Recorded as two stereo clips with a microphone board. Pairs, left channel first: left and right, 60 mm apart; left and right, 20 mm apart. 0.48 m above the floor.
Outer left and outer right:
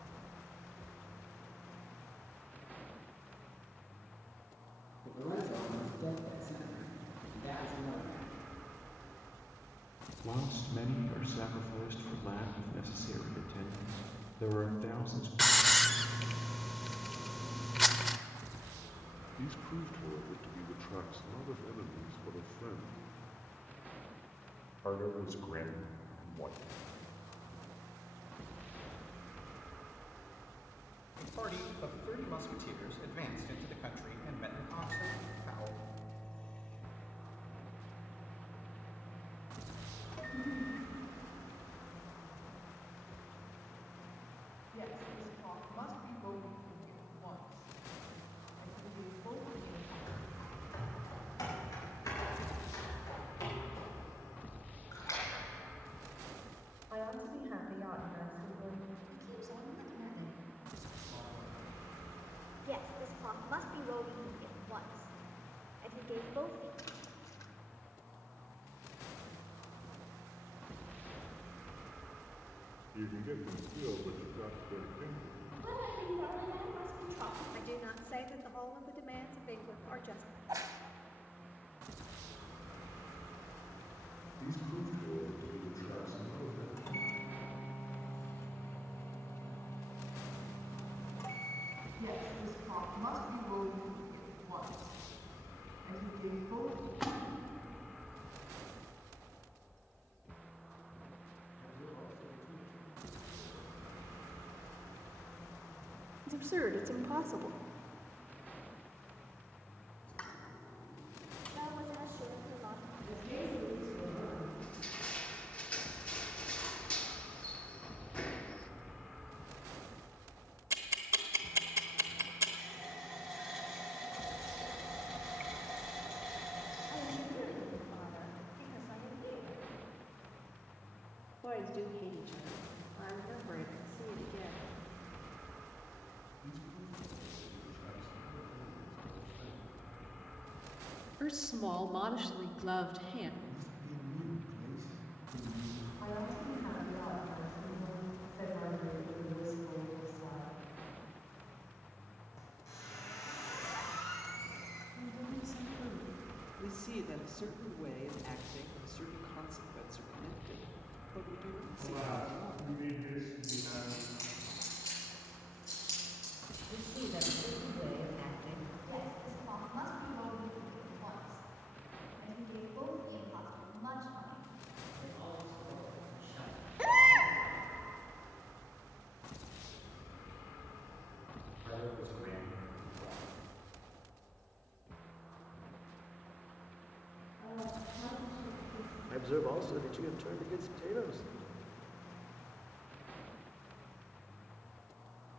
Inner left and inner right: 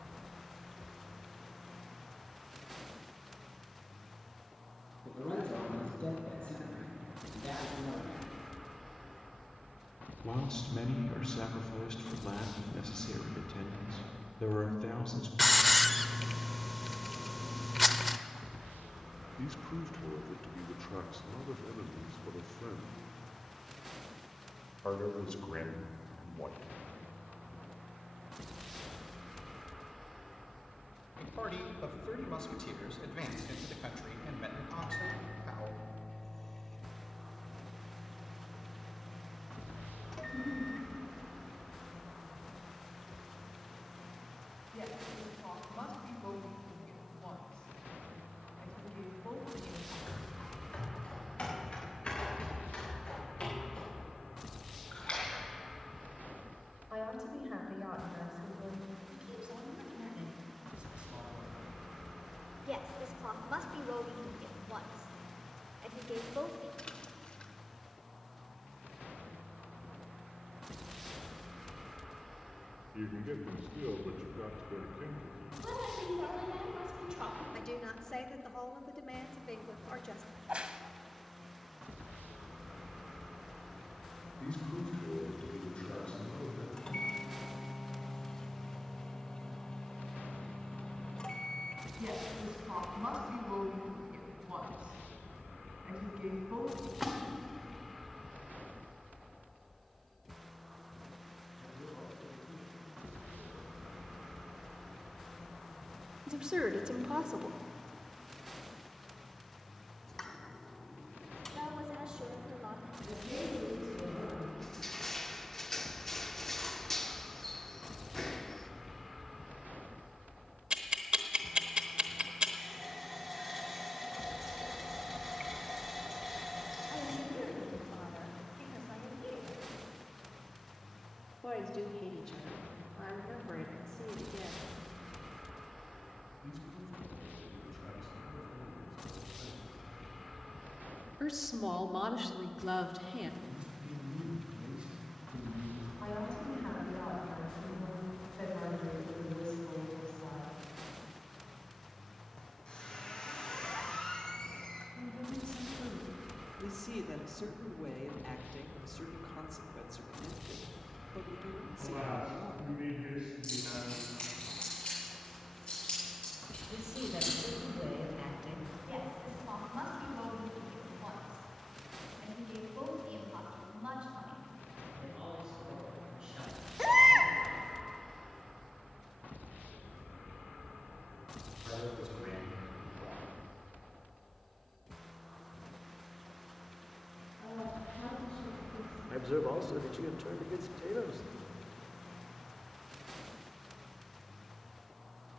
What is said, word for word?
Whilst many are sacrificed for lack of necessary attendance, there are thousands. These proved, however, to be the tracks not of enemies, but of friends. Carter was grim and white. A party of thirty musketeers advanced into the country and met an Oxford Powell. Yes, this talk must be broken to at once. I forgive both names. I ought to be happy, oughtn't I, sweetheart? Keep on your head. Yes, this clock must be rowed between at once. I forgave both names. You can get them still, but you've got to go to Kentucky. Whatever you are, the man must be tried. I do not say that the whole of the demands of England are justified. These proved, however, to be the tracks not of enemies. Yes, this talk must be rowed between at once. I forgave both. It's absurd, it's impossible. Mademoiselle Chauvelin. Escaping is done. I am secure from your father, because I am here. Boys do hate each other. I remember it and see it again. These proved, however, to be the tracks not of enemies, but of friends. Her small, modishly gloved hand. He knew, Grace. He knew. I ought to be happy, oughtn't I, sweetheart? Said Marguerite with a wistful little sigh. Can you give me some food? We see that a certain way of acting and a certain consequence are connected, but we do not see how they are. You need haste to be had. We see that a certain way of acting. Yes, this clock must be rowed between at once. I forgave both the impostor much money. They always quarrel when we shut. Carter was grim and white. Uh, pardon, Chef Casey. I observe also that you have turned against potatoes.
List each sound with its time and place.
5.0 s a man speaking: 65° left (ahead or behind), 6 m
10.2 s a man speaking: 40° left (ahead or behind), 1.0 m
15.4 s a hiss: centre (ahead or behind), 0.6 m
19.4 s a man speaking: 20° left (ahead or behind), 0.9 m
24.8 s a man speaking: 55° left (ahead or behind), 1.5 m
31.2 s a man speaking: 40° left (ahead or behind), 1.7 m
34.7 s a microwave: 20° left (ahead or behind), 0.8 m
40.2 s a giggle: 50° left (ahead or behind), 5.5 m
44.7 s a woman speaking: 65° left (ahead or behind), 3 m
50.1 s running footsteps: 80° left, 6 m; by 54.0 s 65° left (ahead or behind), 8 m
54.9 s a splash: 65° left (ahead or behind), 5 m
56.9 s a woman speaking: 30° right (ahead or behind), 2.5 m
59.1 s a man speaking: 75° right (ahead or behind), 2.5 m
62.7 s a woman speaking: 40° right (ahead or behind), 1.3 m
66.8 s a splash: 65° left (ahead or behind), 0.8 m
72.9 s a man speaking: 40° right (ahead or behind), 1.0 m
75.6 s a woman speaking: 45° right (ahead or behind), 2.5 m
77.5 s a woman speaking: 30° left (ahead or behind), 1.0 m
80.3 s a crack: 85° right, 0.8 m
84.4 s a man speaking: 80° left, 5 m
86.8 s a microwave: 55° left (ahead or behind), 1.6 m
92.0 s a woman speaking: 75° right (ahead or behind), 4 m
97.0 s a splash: centre (ahead or behind), 1.5 m
101.6 s a man speaking: 50° left (ahead or behind), 3.5 m
106.3 s a woman speaking: 45° right (ahead or behind), 0.9 m
110.1 s a pop: 25° left (ahead or behind), 1.8 m
111.5 s a woman speaking: 45° right (ahead or behind), 1.1 m
113.0 s a woman speaking: 10° left (ahead or behind), 6 m
114.6 s crushing: 20° left (ahead or behind), 0.7 m
120.7 s ticking: 60° right (ahead or behind), 1.1 m
122.6 s a running tap: 10° right (ahead or behind), 3 m
126.9 s a woman speaking: 60° left (ahead or behind), 3 m
131.4 s a woman speaking: 35° left (ahead or behind), 1.1 m
136.4 s a man speaking: 5° left (ahead or behind), 3.5 m
141.2 s a woman speaking: 10° right (ahead or behind), 0.9 m
143.4 s a man speaking: 70° right (ahead or behind), 1.7 m
146.0 s a woman speaking: 65° left (ahead or behind), 3.5 m
152.4 s a squeak: 55° left (ahead or behind), 2 m
154.9 s a woman speaking: 70° left (ahead or behind), 3 m
156.6 s a man speaking: 15° left (ahead or behind), 1.2 m
161.8 s a man speaking: 75° right (ahead or behind), 4 m
163.4 s keys jangling: 85° left, 7 m
166.7 s a man speaking: 30° right (ahead or behind), 2.5 m
168.9 s a woman speaking: 70° right (ahead or behind), 3.5 m
174.9 s a man speaking: 40° right (ahead or behind), 6.5 m
176.8 s a baby crying: 20° right (ahead or behind), 1.1 m
181.6 s a man speaking: 30° right (ahead or behind), 5.5 m
187.4 s a woman speaking: 80° left, 6.5 m
189.1 s a man speaking: 10° right (ahead or behind), 1.1 m